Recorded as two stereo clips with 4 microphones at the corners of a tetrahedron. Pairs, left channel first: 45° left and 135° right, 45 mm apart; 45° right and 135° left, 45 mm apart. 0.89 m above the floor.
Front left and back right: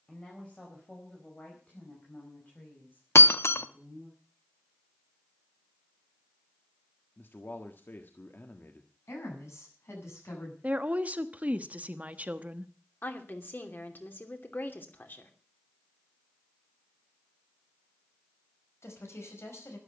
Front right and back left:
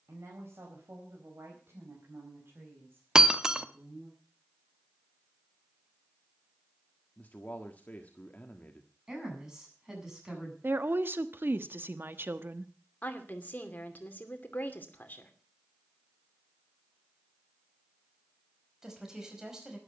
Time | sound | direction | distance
0.1 | a woman speaking | 115° left | 4.5 m
3.1 | breaking glass | 60° left | 0.9 m
7.2 | a man speaking | 5° left | 1.4 m
9.1 | a woman speaking | 55° left | 8 m
10.6 | a woman speaking | 170° left | 1.2 m
13.0 | a woman speaking | 5° left | 2.5 m
18.8 | a woman speaking | 55° left | 5 m